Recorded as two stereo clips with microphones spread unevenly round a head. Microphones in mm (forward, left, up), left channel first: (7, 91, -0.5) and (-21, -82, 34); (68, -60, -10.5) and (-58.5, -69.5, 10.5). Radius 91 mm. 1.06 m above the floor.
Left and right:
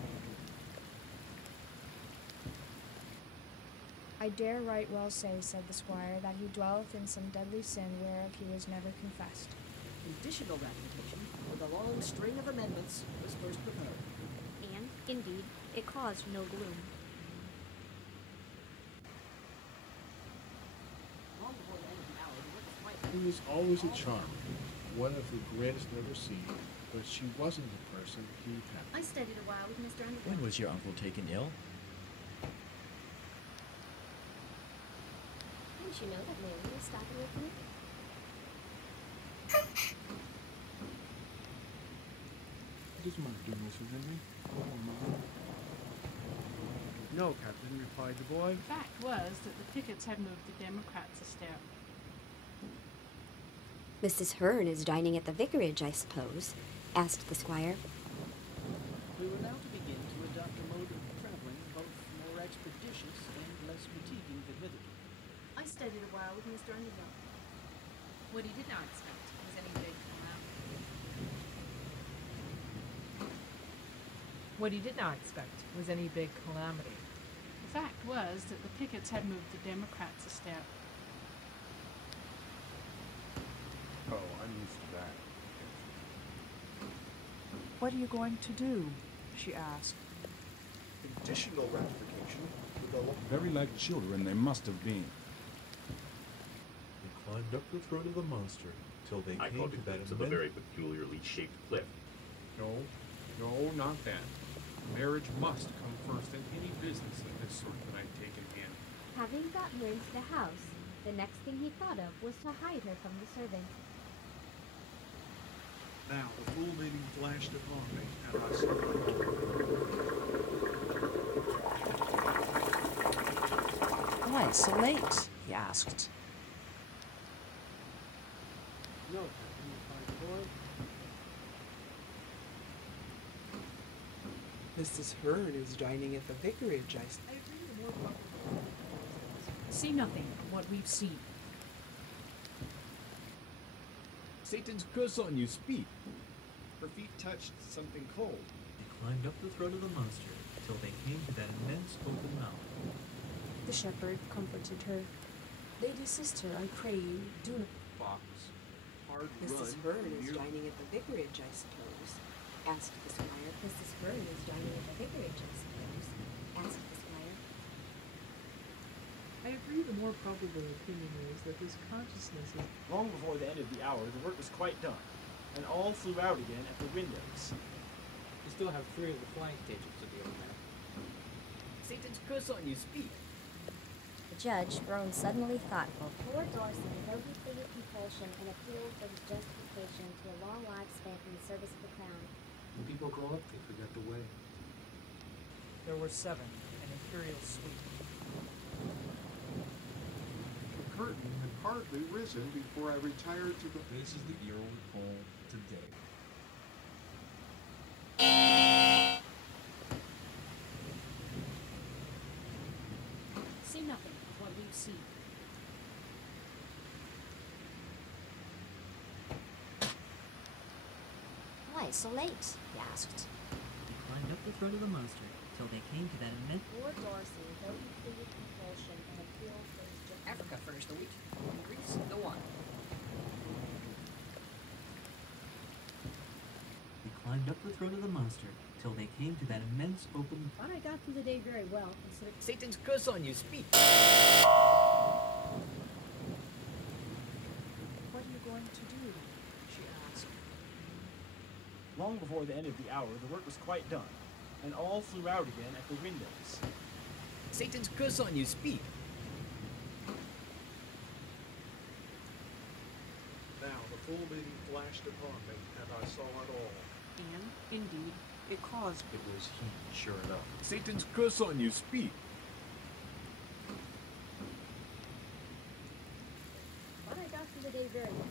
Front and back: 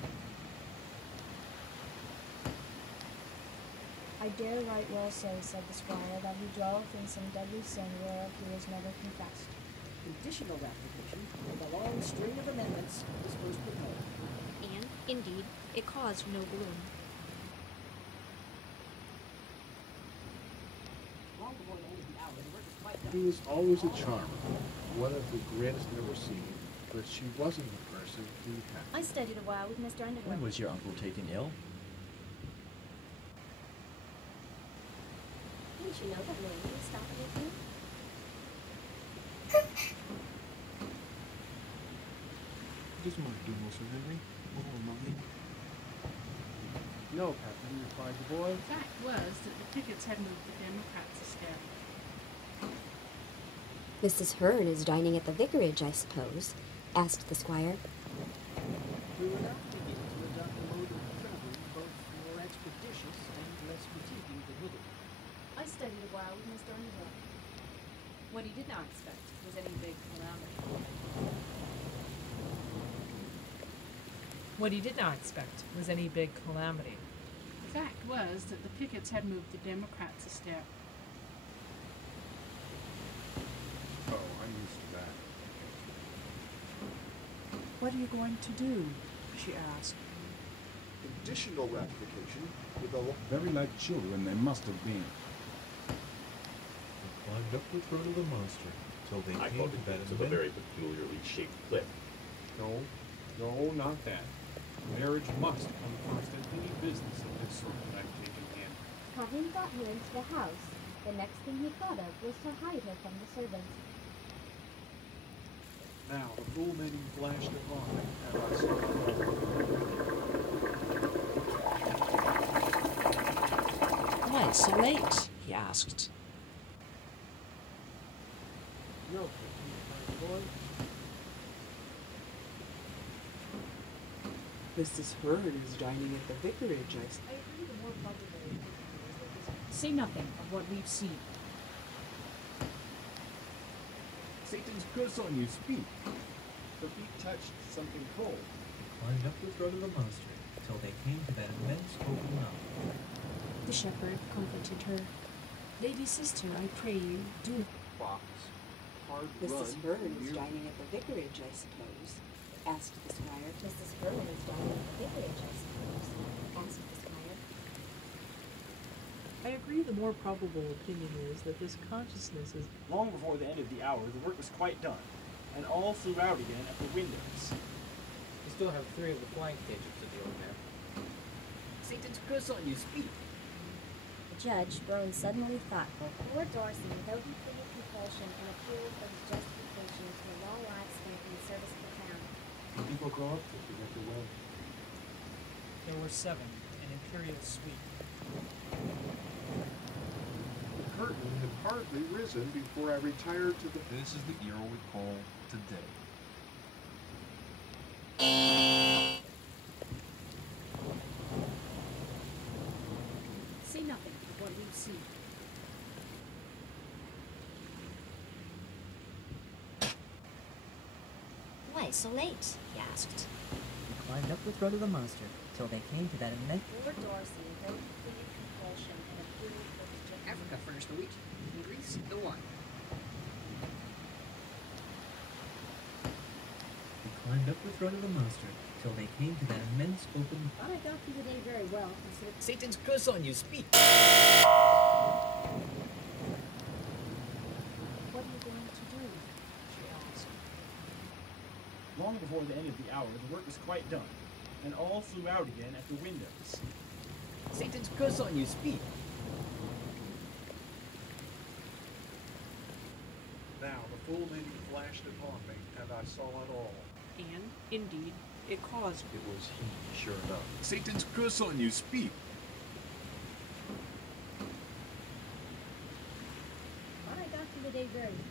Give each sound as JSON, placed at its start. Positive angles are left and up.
{"t": 4.2, "sound": "a woman speaking", "azimuth_deg": 120, "distance_m": 0.7}
{"t": 10.1, "sound": "a man speaking", "azimuth_deg": 55, "distance_m": 0.9}
{"t": 14.6, "sound": "a woman speaking", "azimuth_deg": 10, "distance_m": 0.5}
{"t": 21.4, "sound": "a man speaking", "azimuth_deg": 80, "distance_m": 2.0}
{"t": 23.1, "sound": "a man speaking", "azimuth_deg": 95, "distance_m": 1.0}
{"t": 28.9, "sound": "a woman speaking", "azimuth_deg": -130, "distance_m": 1.0}
{"t": 30.2, "sound": "a man speaking", "azimuth_deg": 90, "distance_m": 0.6}
{"t": 35.8, "sound": "a woman speaking", "azimuth_deg": 85, "distance_m": 0.9}
{"t": 39.5, "sound": "a gasp", "azimuth_deg": 80, "distance_m": 0.9}
{"t": 43.0, "sound": "a man speaking", "azimuth_deg": -155, "distance_m": 0.9}
{"t": 47.1, "sound": "a man speaking", "azimuth_deg": 90, "distance_m": 0.5}
{"t": 48.6, "sound": "a woman speaking", "azimuth_deg": 160, "distance_m": 1.3}
{"t": 54.0, "sound": "a woman speaking", "azimuth_deg": 5, "distance_m": 0.6}
{"t": 59.2, "sound": "a man speaking", "azimuth_deg": 45, "distance_m": 0.7}
{"t": 65.6, "sound": "a woman speaking", "azimuth_deg": 80, "distance_m": 1.9}
{"t": 68.3, "sound": "a woman speaking", "azimuth_deg": 90, "distance_m": 1.3}
{"t": 74.6, "sound": "a woman speaking", "azimuth_deg": -15, "distance_m": 0.6}
{"t": 77.6, "sound": "a woman speaking", "azimuth_deg": 170, "distance_m": 1.0}
{"t": 84.1, "sound": "a man speaking", "azimuth_deg": 180, "distance_m": 0.8}
{"t": 87.8, "sound": "a woman speaking", "azimuth_deg": 155, "distance_m": 0.6}
{"t": 91.0, "sound": "a man speaking", "azimuth_deg": 90, "distance_m": 1.7}
{"t": 93.2, "sound": "a man speaking", "azimuth_deg": 120, "distance_m": 0.5}
{"t": 97.0, "sound": "a man speaking", "azimuth_deg": 30, "distance_m": 1.3}
{"t": 99.4, "sound": "a man speaking", "azimuth_deg": 45, "distance_m": 1.2}
{"t": 102.6, "sound": "a man speaking", "azimuth_deg": 75, "distance_m": 1.6}
{"t": 109.2, "sound": "a woman speaking", "azimuth_deg": 115, "distance_m": 0.6}
{"t": 116.0, "sound": "a man speaking", "azimuth_deg": 75, "distance_m": 1.3}
{"t": 118.3, "sound": "boiling", "azimuth_deg": 160, "distance_m": 1.5}
{"t": 124.2, "sound": "a woman speaking", "azimuth_deg": 20, "distance_m": 0.5}
{"t": 129.1, "sound": "a man speaking", "azimuth_deg": 30, "distance_m": 0.8}
{"t": 134.8, "sound": "a woman speaking", "azimuth_deg": 105, "distance_m": 1.4}
{"t": 137.3, "sound": "a woman speaking", "azimuth_deg": 80, "distance_m": 2.0}
{"t": 139.7, "sound": "a woman speaking", "azimuth_deg": 90, "distance_m": 1.2}
{"t": 144.4, "sound": "a man speaking", "azimuth_deg": 105, "distance_m": 0.6}
{"t": 146.8, "sound": "a man speaking", "azimuth_deg": 125, "distance_m": 1.1}
{"t": 148.8, "sound": "a man speaking", "azimuth_deg": 80, "distance_m": 1.9}
{"t": 153.7, "sound": "a woman speaking", "azimuth_deg": 15, "distance_m": 1.3}
{"t": 157.7, "sound": "a man speaking", "azimuth_deg": 95, "distance_m": 1.7}
{"t": 159.4, "sound": "a woman speaking", "azimuth_deg": 90, "distance_m": 1.6}
{"t": 163.6, "sound": "a woman speaking", "azimuth_deg": 120, "distance_m": 1.5}
{"t": 169.4, "sound": "a woman speaking", "azimuth_deg": -140, "distance_m": 0.6}
{"t": 172.9, "sound": "a man speaking", "azimuth_deg": 165, "distance_m": 1.4}
{"t": 178.4, "sound": "a man speaking", "azimuth_deg": 30, "distance_m": 0.8}
{"t": 181.8, "sound": "a man speaking", "azimuth_deg": 160, "distance_m": 1.4}
{"t": 184.3, "sound": "a woman speaking", "azimuth_deg": 155, "distance_m": 0.6}
{"t": 186.2, "sound": "a woman speaking", "azimuth_deg": 180, "distance_m": 1.2}
{"t": 192.7, "sound": "a man speaking", "azimuth_deg": 90, "distance_m": 1.8}
{"t": 195.9, "sound": "a man speaking", "azimuth_deg": 10, "distance_m": 0.9}
{"t": 200.8, "sound": "a man speaking", "azimuth_deg": 165, "distance_m": 1.7}
{"t": 203.9, "sound": "a man speaking", "azimuth_deg": -85, "distance_m": 0.8}
{"t": 208.2, "sound": "a buzzer", "azimuth_deg": 90, "distance_m": 1.3}
{"t": 213.6, "sound": "a woman speaking", "azimuth_deg": 145, "distance_m": 1.4}
{"t": 219.8, "sound": "crumpling", "azimuth_deg": 165, "distance_m": 1.4}
{"t": 221.7, "sound": "a woman speaking", "azimuth_deg": 15, "distance_m": 0.8}
{"t": 223.9, "sound": "a man speaking", "azimuth_deg": -110, "distance_m": 0.6}
{"t": 226.7, "sound": "a woman speaking", "azimuth_deg": -175, "distance_m": 1.2}
{"t": 230.2, "sound": "a man speaking", "azimuth_deg": 160, "distance_m": 1.6}
{"t": 237.0, "sound": "a man speaking", "azimuth_deg": 160, "distance_m": 1.9}
{"t": 240.6, "sound": "a woman speaking", "azimuth_deg": 50, "distance_m": 0.8}
{"t": 242.4, "sound": "a man speaking", "azimuth_deg": 5, "distance_m": 0.7}
{"t": 243.7, "sound": "an alarm", "azimuth_deg": -160, "distance_m": 0.7}
{"t": 248.1, "sound": "a woman speaking", "azimuth_deg": 105, "distance_m": 1.5}
{"t": 252.0, "sound": "a man speaking", "azimuth_deg": 170, "distance_m": 1.4}
{"t": 257.5, "sound": "a man speaking", "azimuth_deg": 95, "distance_m": 0.6}
{"t": 263.6, "sound": "a man speaking", "azimuth_deg": 145, "distance_m": 1.6}
{"t": 267.1, "sound": "a woman speaking", "azimuth_deg": 180, "distance_m": 1.0}
{"t": 269.1, "sound": "a man speaking", "azimuth_deg": 85, "distance_m": 1.7}
{"t": 270.6, "sound": "a man speaking", "azimuth_deg": 180, "distance_m": 0.8}
{"t": 277.1, "sound": "a woman speaking", "azimuth_deg": 10, "distance_m": 0.9}